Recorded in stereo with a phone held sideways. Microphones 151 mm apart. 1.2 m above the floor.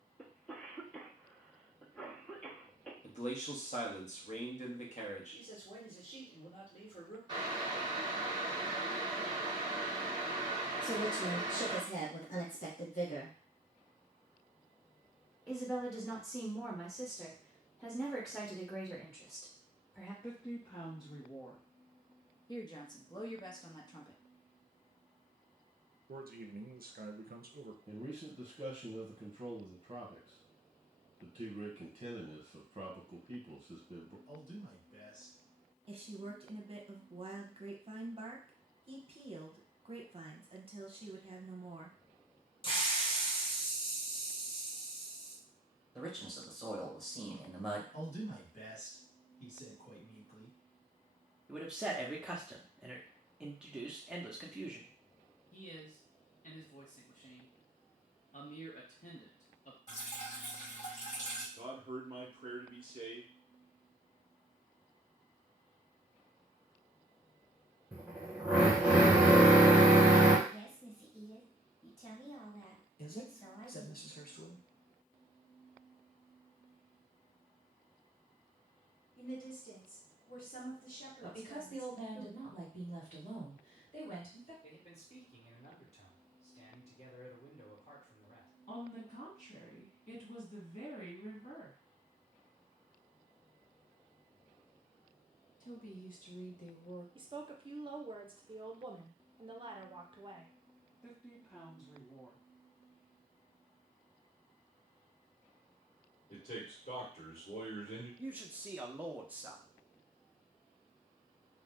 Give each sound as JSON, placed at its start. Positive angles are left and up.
{"t": 0.2, "sound": "a cough", "side_deg": 5, "distance_m": 0.5}
{"t": 3.0, "sound": "a man speaking", "side_deg": 50, "distance_m": 0.8}
{"t": 5.3, "sound": "a man speaking", "side_deg": 50, "distance_m": 1.3}
{"t": 7.3, "sound": "boiling", "side_deg": -30, "distance_m": 1.2}
{"t": 10.8, "sound": "a woman speaking", "side_deg": 55, "distance_m": 0.7}
{"t": 15.5, "sound": "a woman speaking", "side_deg": 15, "distance_m": 0.9}
{"t": 20.2, "sound": "a woman speaking", "side_deg": 25, "distance_m": 0.6}
{"t": 22.5, "sound": "a woman speaking", "side_deg": 30, "distance_m": 0.6}
{"t": 26.1, "sound": "a man speaking", "side_deg": -80, "distance_m": 0.5}
{"t": 27.9, "sound": "a man speaking", "side_deg": -35, "distance_m": 0.8}
{"t": 34.3, "sound": "a man speaking", "side_deg": 60, "distance_m": 1.5}
{"t": 35.9, "sound": "a woman speaking", "side_deg": -40, "distance_m": 0.7}
{"t": 42.6, "sound": "a hiss", "side_deg": 35, "distance_m": 0.7}
{"t": 46.0, "sound": "a man speaking", "side_deg": 0, "distance_m": 1.2}
{"t": 47.9, "sound": "a man speaking", "side_deg": 55, "distance_m": 1.6}
{"t": 51.5, "sound": "a man speaking", "side_deg": -5, "distance_m": 0.7}
{"t": 55.5, "sound": "a man speaking", "side_deg": 55, "distance_m": 0.7}
{"t": 59.9, "sound": "dripping", "side_deg": 50, "distance_m": 1.5}
{"t": 61.6, "sound": "a man speaking", "side_deg": -35, "distance_m": 0.7}
{"t": 67.9, "sound": "a drill", "side_deg": -10, "distance_m": 1.3}
{"t": 70.5, "sound": "a woman speaking", "side_deg": 30, "distance_m": 1.3}
{"t": 73.0, "sound": "a man speaking", "side_deg": 80, "distance_m": 0.9}
{"t": 79.2, "sound": "a woman speaking", "side_deg": 65, "distance_m": 0.9}
{"t": 81.2, "sound": "a woman speaking", "side_deg": 45, "distance_m": 1.4}
{"t": 84.6, "sound": "a man speaking", "side_deg": 45, "distance_m": 1.3}
{"t": 88.7, "sound": "a woman speaking", "side_deg": 55, "distance_m": 1.6}
{"t": 95.6, "sound": "a woman speaking", "side_deg": 65, "distance_m": 0.7}
{"t": 97.2, "sound": "a woman speaking", "side_deg": -35, "distance_m": 0.5}
{"t": 101.0, "sound": "a woman speaking", "side_deg": 20, "distance_m": 0.8}
{"t": 106.3, "sound": "a man speaking", "side_deg": 50, "distance_m": 1.2}
{"t": 108.2, "sound": "a man speaking", "side_deg": -10, "distance_m": 0.6}